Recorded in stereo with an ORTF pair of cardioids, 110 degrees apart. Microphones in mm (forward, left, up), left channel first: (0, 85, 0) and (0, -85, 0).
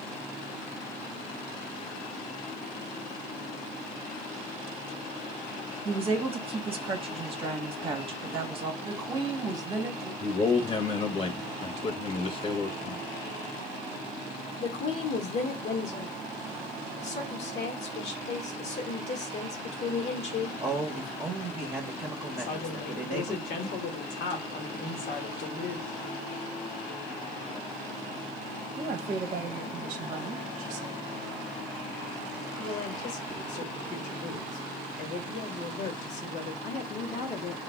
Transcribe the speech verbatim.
He was able to keep his cartridges dry in his pouch, but that was all. The Queen was limited. He rolled him in a blanket and put him in the sailor's room. The Queen was then at Windsor, a circumstance which placed a certain distance between the intrigue. Oh, if only we had the chemical methods that would enable. There's a gentle at the top on the inside of the lid. You're not afraid about air condition, honey, she said. You'll anticipate certain future moves, and you'll be on the alert to see whether I have no doubt of it.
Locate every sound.
5.8 s a woman speaking: 35° right, 0.9 m
8.8 s a woman speaking: 25° right, 1.1 m
10.2 s a man speaking: 30° left, 1.1 m
14.6 s a woman speaking: 55° left, 1.1 m
20.6 s a man speaking: 20° right, 0.9 m
22.4 s a woman speaking: 65° left, 1.2 m
28.8 s a woman speaking: 45° right, 0.8 m
32.6 s a man speaking: 60° left, 1.3 m
36.6 s a woman speaking: 55° left, 1.0 m